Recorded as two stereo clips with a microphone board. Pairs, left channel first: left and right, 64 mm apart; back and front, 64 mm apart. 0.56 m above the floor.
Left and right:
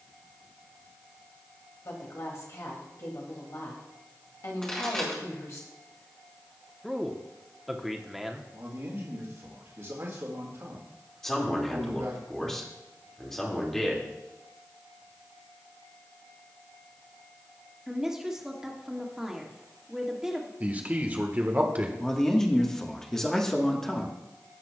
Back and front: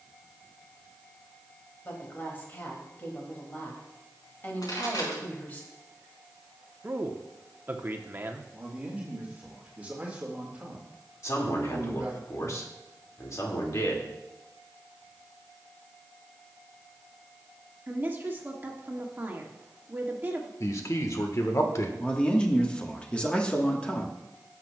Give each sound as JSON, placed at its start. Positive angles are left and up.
{"t": 1.9, "sound": "a woman speaking", "azimuth_deg": 125, "distance_m": 2.5}
{"t": 4.6, "sound": "a pop", "azimuth_deg": 170, "distance_m": 3.5}
{"t": 6.8, "sound": "a man speaking", "azimuth_deg": -5, "distance_m": 0.8}
{"t": 8.5, "sound": "a man speaking", "azimuth_deg": -60, "distance_m": 1.6}
{"t": 11.2, "sound": "a man speaking", "azimuth_deg": 170, "distance_m": 1.7}
{"t": 17.9, "sound": "a woman speaking", "azimuth_deg": -15, "distance_m": 1.3}
{"t": 20.6, "sound": "a man speaking", "azimuth_deg": -150, "distance_m": 1.3}
{"t": 22.0, "sound": "a man speaking", "azimuth_deg": 155, "distance_m": 1.0}